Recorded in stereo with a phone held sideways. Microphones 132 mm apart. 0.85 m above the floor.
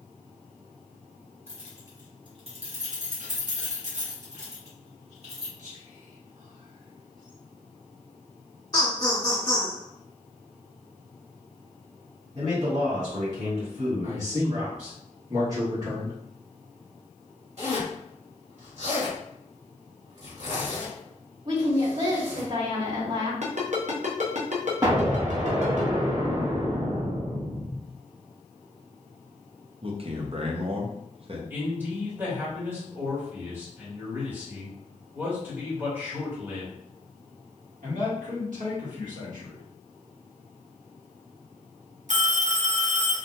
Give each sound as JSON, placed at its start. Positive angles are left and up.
{"t": 1.5, "sound": "keys jangling", "side_deg": -15, "distance_m": 1.2}
{"t": 5.6, "sound": "whispering", "side_deg": -75, "distance_m": 1.6}
{"t": 8.7, "sound": "laughter", "side_deg": 30, "distance_m": 1.2}
{"t": 12.3, "sound": "a man speaking", "side_deg": -60, "distance_m": 1.9}
{"t": 14.0, "sound": "a man speaking", "side_deg": -60, "distance_m": 1.3}
{"t": 17.6, "sound": "a zipper", "side_deg": -55, "distance_m": 2.0}
{"t": 21.4, "sound": "a woman speaking", "side_deg": -60, "distance_m": 1.9}
{"t": 23.4, "sound": "a ringtone", "side_deg": -60, "distance_m": 0.7}
{"t": 24.8, "sound": "an explosion", "side_deg": -30, "distance_m": 1.1}
{"t": 29.8, "sound": "a man speaking", "side_deg": -45, "distance_m": 0.5}
{"t": 31.5, "sound": "a man speaking", "side_deg": -15, "distance_m": 1.4}
{"t": 37.8, "sound": "a man speaking", "side_deg": -75, "distance_m": 1.5}
{"t": 42.1, "sound": "a phone ringing", "side_deg": -70, "distance_m": 0.7}